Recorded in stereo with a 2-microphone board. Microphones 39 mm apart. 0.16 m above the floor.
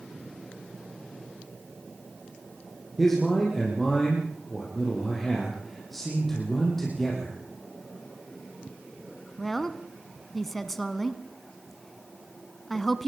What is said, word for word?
His mind and mine, what little I have, seem to run together. Well, he said slowly, I hope you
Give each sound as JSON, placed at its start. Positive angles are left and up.
{"t": 3.0, "sound": "a man speaking", "side_deg": 5, "distance_m": 6.0}
{"t": 9.4, "sound": "a woman speaking", "side_deg": 5, "distance_m": 1.5}